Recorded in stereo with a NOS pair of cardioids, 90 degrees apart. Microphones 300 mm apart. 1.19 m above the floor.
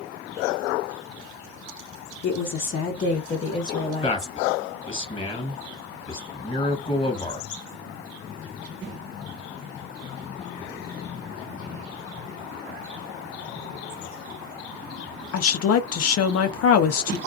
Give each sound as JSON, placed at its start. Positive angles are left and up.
{"t": 2.2, "sound": "a woman speaking", "azimuth_deg": 65, "distance_m": 0.9}
{"t": 4.0, "sound": "a man speaking", "azimuth_deg": 20, "distance_m": 1.8}
{"t": 15.3, "sound": "a woman speaking", "azimuth_deg": 55, "distance_m": 0.7}